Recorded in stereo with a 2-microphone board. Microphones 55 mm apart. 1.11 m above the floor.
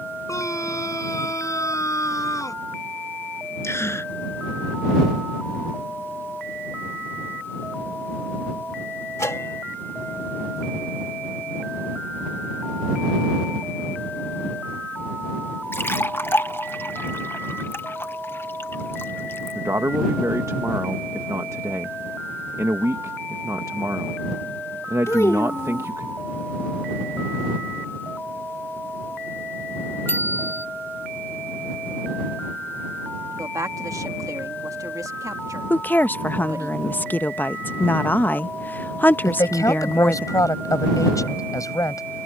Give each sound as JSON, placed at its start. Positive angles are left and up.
{"t": 0.3, "sound": "a scream", "side_deg": 70}
{"t": 3.6, "sound": "a gasp", "side_deg": 50}
{"t": 9.2, "sound": "a bell", "side_deg": 60}
{"t": 15.7, "sound": "a splash", "side_deg": 45}
{"t": 19.6, "sound": "a man speaking", "side_deg": -65}
{"t": 25.1, "sound": "a child speaking", "side_deg": 55}
{"t": 30.1, "sound": "a bicycle bell", "side_deg": 45}
{"t": 33.3, "sound": "a woman speaking", "side_deg": -80}
{"t": 35.7, "sound": "a woman speaking", "side_deg": 35}
{"t": 39.2, "sound": "a woman speaking", "side_deg": 85}